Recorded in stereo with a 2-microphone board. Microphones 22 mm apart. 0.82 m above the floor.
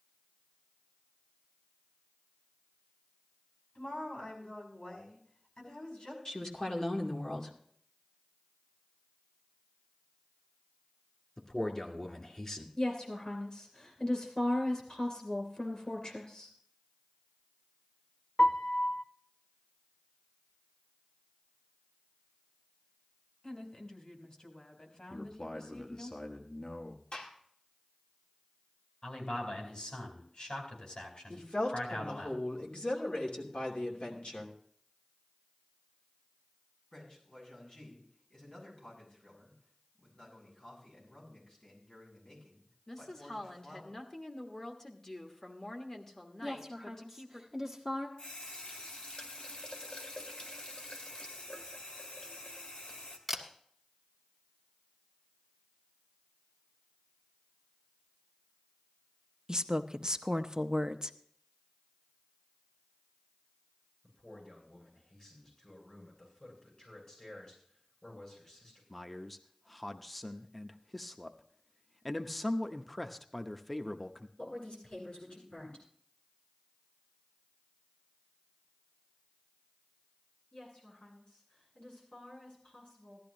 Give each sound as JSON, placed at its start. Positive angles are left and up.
{"t": 3.8, "sound": "a woman speaking", "side_deg": 70, "distance_m": 6.0}
{"t": 6.2, "sound": "a woman speaking", "side_deg": 35, "distance_m": 2.5}
{"t": 11.4, "sound": "a man speaking", "side_deg": 35, "distance_m": 2.5}
{"t": 12.8, "sound": "a woman speaking", "side_deg": 40, "distance_m": 3.0}
{"t": 18.4, "sound": "a piano", "side_deg": 55, "distance_m": 0.7}
{"t": 23.4, "sound": "a woman speaking", "side_deg": 50, "distance_m": 3.0}
{"t": 25.1, "sound": "a man speaking", "side_deg": 40, "distance_m": 1.1}
{"t": 27.1, "sound": "a gunshot", "side_deg": 70, "distance_m": 2.5}
{"t": 29.0, "sound": "a man speaking", "side_deg": 65, "distance_m": 5.0}
{"t": 31.3, "sound": "a woman speaking", "side_deg": 70, "distance_m": 3.0}
{"t": 36.9, "sound": "a man speaking", "side_deg": 45, "distance_m": 7.0}
{"t": 42.9, "sound": "a woman speaking", "side_deg": 35, "distance_m": 1.4}
{"t": 46.4, "sound": "a woman speaking", "side_deg": 10, "distance_m": 1.8}
{"t": 48.2, "sound": "a running tap", "side_deg": 70, "distance_m": 2.0}
{"t": 53.3, "sound": "a camera shutter", "side_deg": 0, "distance_m": 1.6}
{"t": 59.5, "sound": "a woman speaking", "side_deg": -35, "distance_m": 0.6}
{"t": 64.0, "sound": "a man speaking", "side_deg": 35, "distance_m": 9.0}
{"t": 68.9, "sound": "a man speaking", "side_deg": 5, "distance_m": 0.8}
{"t": 74.4, "sound": "a woman speaking", "side_deg": 75, "distance_m": 9.5}
{"t": 80.5, "sound": "a woman speaking", "side_deg": 75, "distance_m": 8.5}